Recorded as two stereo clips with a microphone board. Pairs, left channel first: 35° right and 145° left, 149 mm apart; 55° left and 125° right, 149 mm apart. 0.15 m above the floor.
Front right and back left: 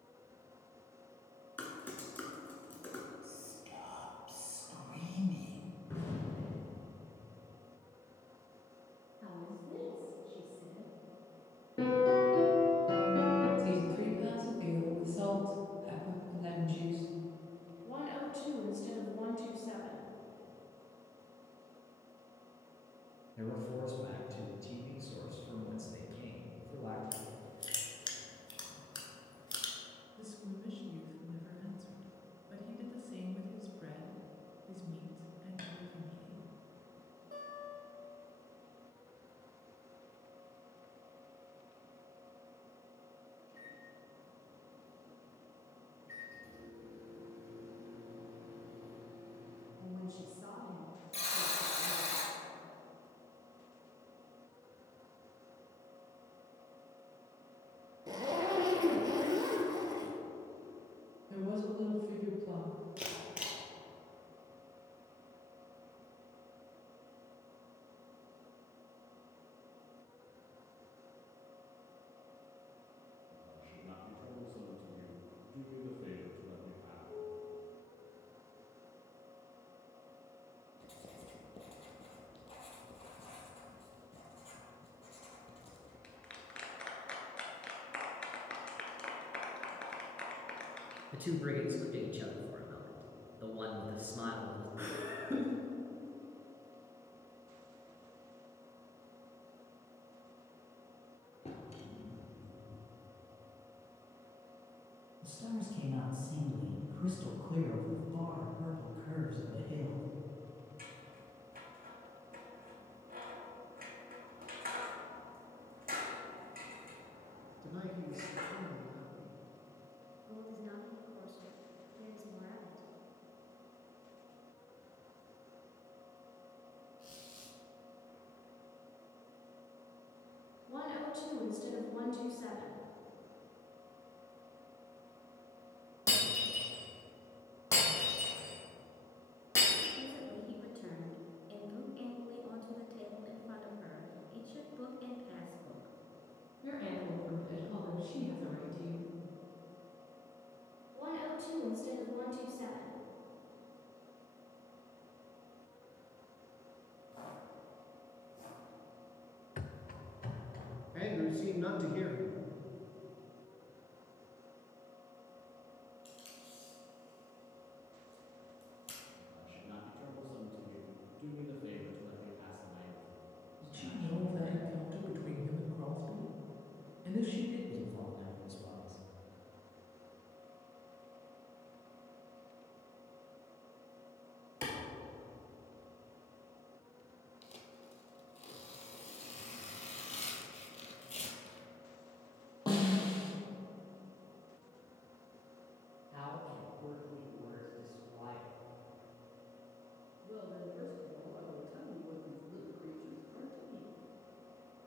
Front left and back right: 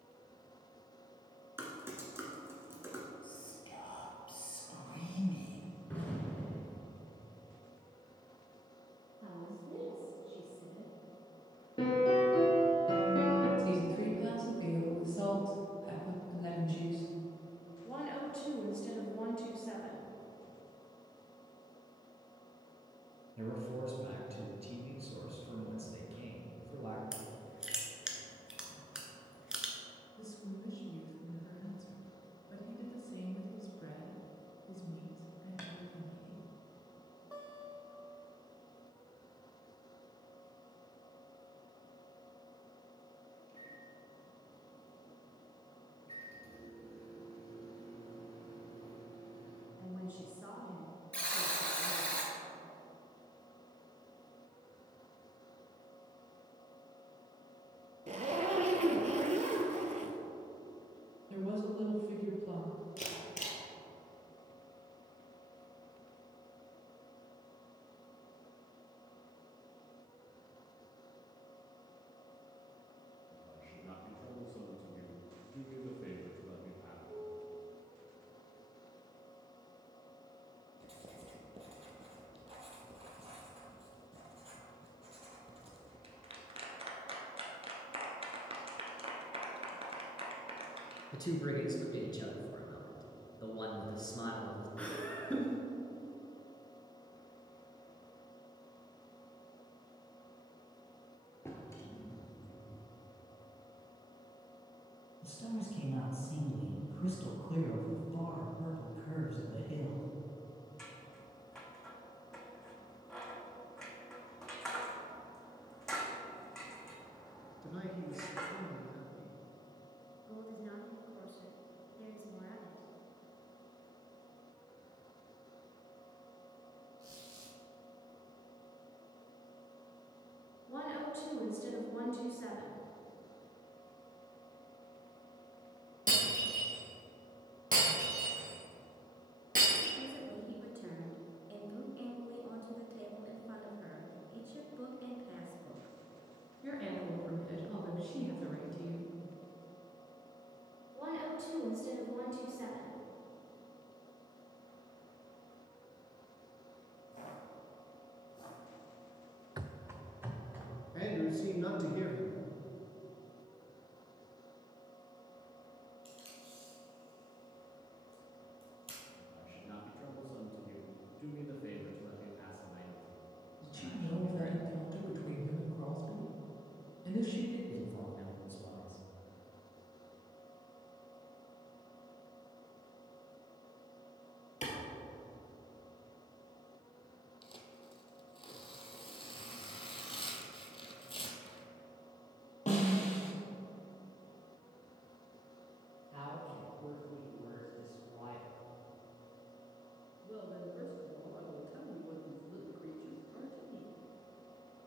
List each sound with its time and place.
1.6 s typing on a keyboard: 90° right, 1.5 m
3.2 s whispering: 105° left, 1.9 m
5.9 s an explosion: straight ahead, 1.5 m
9.2 s a woman speaking: 115° right, 1.5 m
11.8 s a piano: 10° left, 1.8 m
13.6 s a woman speaking: 105° left, 2 m
17.9 s a woman speaking: 25° right, 2 m
23.4 s a man speaking: 95° right, 1.8 m
27.1 s crushing: 45° right, 1.1 m
30.2 s a woman speaking: 60° left, 1.3 m
35.6 s tapping: 150° left, 1.3 m
37.3 s a guitar: 155° left, 1.2 m
43.5 s a microwave: 150° right, 1.7 m
49.8 s a woman speaking: 170° left, 1.2 m
51.1 s a buzzer: 25° right, 1.6 m
58.1 s a zipper: 155° right, 0.7 m
61.3 s a woman speaking: 155° right, 2 m
63.0 s a camera shutter: 65° left, 1.2 m
73.3 s a man speaking: 145° left, 1.4 m
77.1 s a piano: 95° right, 1.2 m
80.8 s writing: 80° right, 1.4 m
86.0 s a clap: 115° right, 1.1 m
91.1 s a man speaking: 80° left, 1.2 m
94.8 s laughter: 120° left, 1.5 m
101.5 s a drawer: 10° right, 1.1 m
105.2 s a man speaking: 90° left, 2 m
110.8 s scissors: 145° left, 1.3 m
117.6 s a man speaking: 150° left, 1.1 m
120.3 s a woman speaking: 115° left, 1.4 m
127.0 s a squeak: 55° right, 2.5 m
130.7 s a woman speaking: 5° right, 1.8 m
136.1 s breaking glass: 105° right, 2.5 m
140.0 s a woman speaking: 95° right, 1.3 m
146.6 s a woman speaking: 30° right, 1.3 m
150.9 s a woman speaking: 170° left, 2.5 m
157.1 s footsteps: 25° left, 1.4 m; by 158.6 s 10° right, 1.3 m
159.6 s running footsteps: 60° right, 0.5 m; by 160.7 s 45° right, 2 m
160.9 s a man speaking: 35° left, 1.5 m
166.1 s tape being pulled: 80° right, 2.5 m
169.2 s a man speaking: 130° left, 1.5 m
173.6 s a woman speaking: 85° left, 1.8 m
177.7 s a man speaking: 15° right, 1.7 m
184.6 s a clap: 35° left, 1.8 m
187.4 s tearing paper: 5° left, 0.8 m
192.7 s a snare drum: 25° left, 1.7 m
196.1 s a man speaking: 160° right, 2 m
200.2 s a woman speaking: straight behind, 1.2 m